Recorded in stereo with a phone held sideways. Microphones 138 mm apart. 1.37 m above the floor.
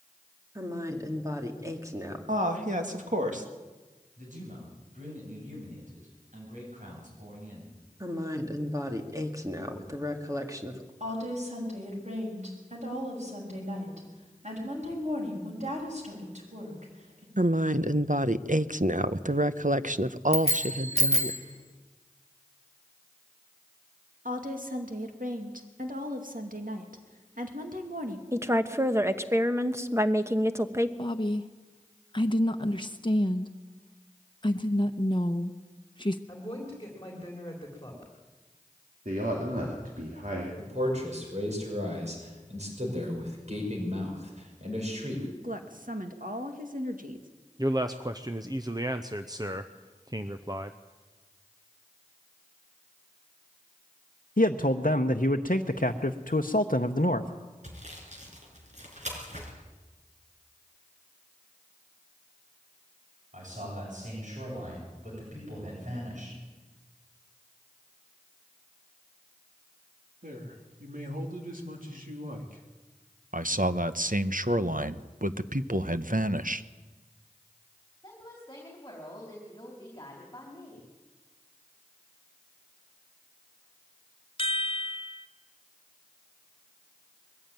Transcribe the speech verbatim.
Her mind and body aches now. Ah, yes, of course. The Duma, brilliantly illuminated, and great crowds pouring in. Her mind and body aches now with the recollection of All day Sunday it rained, and all of Sunday night, and Monday morning when Daddy started to work. Her mind and body aches now with the recollection of all she had done. All day Sunday it rained, and all of Sunday night, and Monday morning. He tried further experiments by making little paper. Bobby, I did not understand. I did not know. She's. I'm going to get my dinner at the club. They ought not to be hiding. The portress raised her eyes and stood there with gaping mouth and a shriek. Gluck summoned all his energies. Your last question is easily answered, sir, Kane replied. He had told them that he would take the captive to a sultan of the north. I saw that same shoreline, but the people had vanished. There, you may hold it as much as you like. I saw that same shoreline, but the people had vanished. Simplest thing in the world is you'll be guided by me.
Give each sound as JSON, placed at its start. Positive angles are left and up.
{"t": 0.6, "sound": "a woman speaking", "side_deg": -25, "distance_m": 2.0}
{"t": 2.3, "sound": "a woman speaking", "side_deg": -65, "distance_m": 2.5}
{"t": 4.2, "sound": "a man speaking", "side_deg": -65, "distance_m": 8.5}
{"t": 8.0, "sound": "a woman speaking", "side_deg": -25, "distance_m": 2.0}
{"t": 11.0, "sound": "a woman speaking", "side_deg": -60, "distance_m": 7.0}
{"t": 17.4, "sound": "a woman speaking", "side_deg": -70, "distance_m": 0.7}
{"t": 20.3, "sound": "a bicycle bell", "side_deg": -50, "distance_m": 2.0}
{"t": 24.2, "sound": "a woman speaking", "side_deg": -85, "distance_m": 2.5}
{"t": 28.3, "sound": "a woman speaking", "side_deg": -20, "distance_m": 1.1}
{"t": 31.0, "sound": "a woman speaking", "side_deg": 35, "distance_m": 0.8}
{"t": 36.3, "sound": "a woman speaking", "side_deg": 25, "distance_m": 4.0}
{"t": 39.0, "sound": "a man speaking", "side_deg": -80, "distance_m": 3.0}
{"t": 40.6, "sound": "a man speaking", "side_deg": -55, "distance_m": 5.5}
{"t": 45.4, "sound": "a woman speaking", "side_deg": -80, "distance_m": 2.0}
{"t": 47.6, "sound": "a man speaking", "side_deg": -30, "distance_m": 0.7}
{"t": 54.4, "sound": "a man speaking", "side_deg": 85, "distance_m": 0.7}
{"t": 57.6, "sound": "sawing", "side_deg": -60, "distance_m": 4.5}
{"t": 63.3, "sound": "a man speaking", "side_deg": -70, "distance_m": 8.0}
{"t": 70.2, "sound": "a man speaking", "side_deg": -80, "distance_m": 3.5}
{"t": 73.3, "sound": "a man speaking", "side_deg": -80, "distance_m": 0.8}
{"t": 78.0, "sound": "a woman speaking", "side_deg": 25, "distance_m": 3.5}
{"t": 84.4, "sound": "a chime", "side_deg": 40, "distance_m": 0.8}